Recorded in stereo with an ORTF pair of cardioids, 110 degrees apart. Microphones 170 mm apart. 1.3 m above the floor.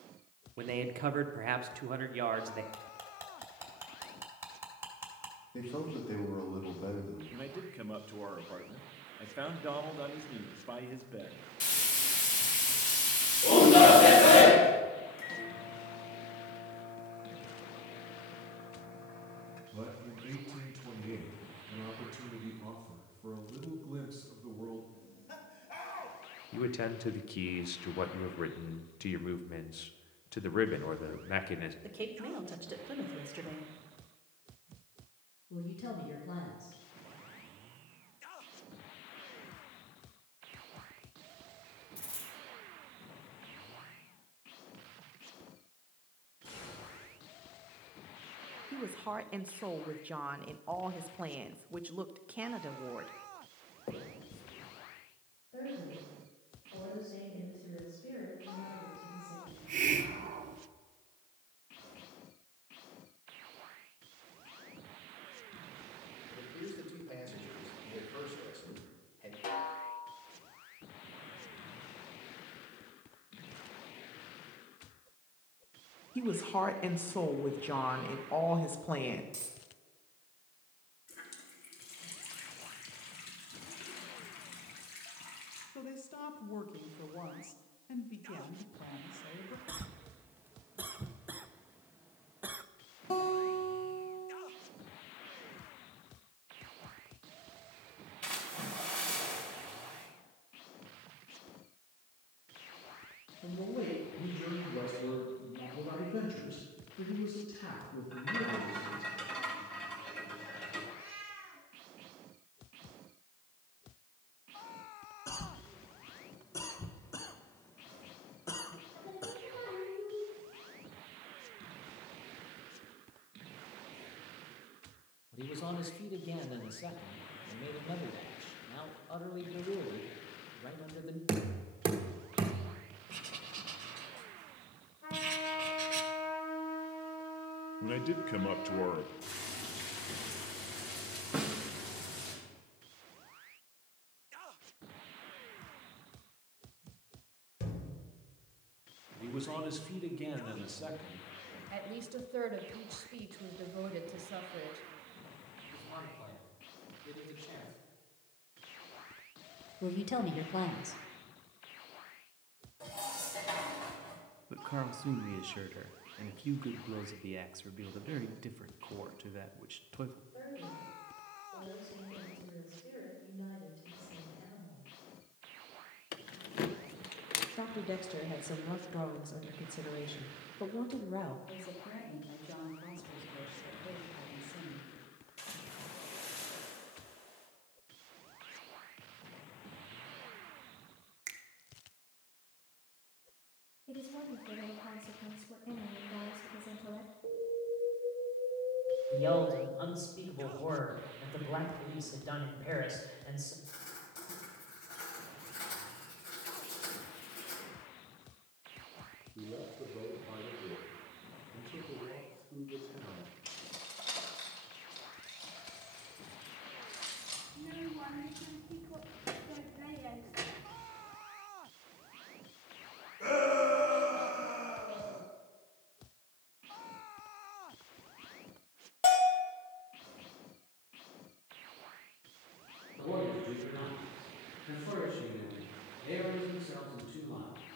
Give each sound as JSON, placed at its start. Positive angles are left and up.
{"t": 0.6, "sound": "a man speaking", "azimuth_deg": -50, "distance_m": 0.7}
{"t": 2.7, "sound": "cutlery clinking", "azimuth_deg": -15, "distance_m": 1.9}
{"t": 5.5, "sound": "a man speaking", "azimuth_deg": 25, "distance_m": 2.5}
{"t": 7.3, "sound": "a man speaking", "azimuth_deg": -10, "distance_m": 1.1}
{"t": 11.6, "sound": "frying", "azimuth_deg": 45, "distance_m": 2.0}
{"t": 13.4, "sound": "a shout", "azimuth_deg": 35, "distance_m": 1.2}
{"t": 15.2, "sound": "a microwave", "azimuth_deg": 50, "distance_m": 1.6}
{"t": 19.7, "sound": "a man speaking", "azimuth_deg": -25, "distance_m": 2.0}
{"t": 24.9, "sound": "laughter", "azimuth_deg": 55, "distance_m": 2.5}
{"t": 26.5, "sound": "a man speaking", "azimuth_deg": 65, "distance_m": 0.8}
{"t": 31.8, "sound": "a woman speaking", "azimuth_deg": -15, "distance_m": 1.6}
{"t": 35.5, "sound": "a woman speaking", "azimuth_deg": 65, "distance_m": 1.9}
{"t": 42.0, "sound": "a dropped coin", "azimuth_deg": 35, "distance_m": 2.5}
{"t": 46.4, "sound": "an explosion", "azimuth_deg": 30, "distance_m": 2.5}
{"t": 48.7, "sound": "a woman speaking", "azimuth_deg": -10, "distance_m": 0.5}
{"t": 53.9, "sound": "a finger snap", "azimuth_deg": 50, "distance_m": 1.2}
{"t": 55.5, "sound": "a woman speaking", "azimuth_deg": 65, "distance_m": 5.0}
{"t": 59.5, "sound": "a hiss", "azimuth_deg": -45, "distance_m": 0.8}
{"t": 66.3, "sound": "a man speaking", "azimuth_deg": 35, "distance_m": 3.5}
{"t": 69.4, "sound": "a snare drum", "azimuth_deg": 50, "distance_m": 0.9}
{"t": 76.2, "sound": "a woman speaking", "azimuth_deg": 10, "distance_m": 1.1}
{"t": 79.3, "sound": "a dropped coin", "azimuth_deg": -20, "distance_m": 2.5}
{"t": 81.1, "sound": "a running tap", "azimuth_deg": 65, "distance_m": 1.9}
{"t": 85.8, "sound": "a woman speaking", "azimuth_deg": 50, "distance_m": 1.2}
{"t": 89.7, "sound": "a cough", "azimuth_deg": -10, "distance_m": 0.5}
{"t": 93.1, "sound": "a guitar", "azimuth_deg": 50, "distance_m": 1.6}
{"t": 98.2, "sound": "a splash", "azimuth_deg": 5, "distance_m": 3.0}
{"t": 103.4, "sound": "a man speaking", "azimuth_deg": 55, "distance_m": 2.5}
{"t": 108.1, "sound": "a rattle", "azimuth_deg": 5, "distance_m": 2.5}
{"t": 111.0, "sound": "a cat meowing", "azimuth_deg": -15, "distance_m": 3.0}
{"t": 115.3, "sound": "a cough", "azimuth_deg": 15, "distance_m": 0.8}
{"t": 118.9, "sound": "singing", "azimuth_deg": 40, "distance_m": 3.0}
{"t": 125.3, "sound": "a man speaking", "azimuth_deg": 30, "distance_m": 1.4}
{"t": 131.3, "sound": "knocking", "azimuth_deg": -30, "distance_m": 1.1}
{"t": 133.1, "sound": "writing", "azimuth_deg": -50, "distance_m": 1.0}
{"t": 135.0, "sound": "a trumpet", "azimuth_deg": 60, "distance_m": 3.0}
{"t": 137.8, "sound": "a man speaking", "azimuth_deg": 50, "distance_m": 0.6}
{"t": 139.2, "sound": "boiling", "azimuth_deg": 65, "distance_m": 4.5}
{"t": 141.3, "sound": "a snare drum", "azimuth_deg": -5, "distance_m": 1.0}
{"t": 147.6, "sound": "a thud", "azimuth_deg": 65, "distance_m": 2.0}
{"t": 149.2, "sound": "a man speaking", "azimuth_deg": 0, "distance_m": 1.5}
{"t": 151.7, "sound": "a woman speaking", "azimuth_deg": -65, "distance_m": 0.9}
{"t": 155.7, "sound": "a man speaking", "azimuth_deg": 35, "distance_m": 3.0}
{"t": 159.8, "sound": "a woman speaking", "azimuth_deg": 40, "distance_m": 0.9}
{"t": 162.8, "sound": "dishes clattering", "azimuth_deg": 25, "distance_m": 2.0}
{"t": 164.5, "sound": "a man speaking", "azimuth_deg": -45, "distance_m": 0.6}
{"t": 170.3, "sound": "a woman speaking", "azimuth_deg": 40, "distance_m": 4.5}
{"t": 176.1, "sound": "keys jangling", "azimuth_deg": 60, "distance_m": 0.5}
{"t": 177.6, "sound": "a woman speaking", "azimuth_deg": 25, "distance_m": 1.3}
{"t": 181.5, "sound": "a woman speaking", "azimuth_deg": 45, "distance_m": 2.5}
{"t": 185.4, "sound": "a splash", "azimuth_deg": 35, "distance_m": 2.0}
{"t": 191.3, "sound": "a finger snap", "azimuth_deg": -45, "distance_m": 0.8}
{"t": 193.9, "sound": "a woman speaking", "azimuth_deg": 30, "distance_m": 2.0}
{"t": 197.2, "sound": "an alarm", "azimuth_deg": 35, "distance_m": 4.5}
{"t": 199.1, "sound": "a man speaking", "azimuth_deg": 20, "distance_m": 4.0}
{"t": 203.6, "sound": "writing", "azimuth_deg": 70, "distance_m": 3.5}
{"t": 209.3, "sound": "a man speaking", "azimuth_deg": -15, "distance_m": 3.0}
{"t": 213.4, "sound": "keys jangling", "azimuth_deg": 25, "distance_m": 3.0}
{"t": 217.5, "sound": "a child speaking", "azimuth_deg": -15, "distance_m": 1.3}
{"t": 223.2, "sound": "a shout", "azimuth_deg": 35, "distance_m": 4.5}
{"t": 229.0, "sound": "a bell", "azimuth_deg": 35, "distance_m": 2.0}
{"t": 233.0, "sound": "a man speaking", "azimuth_deg": 65, "distance_m": 5.0}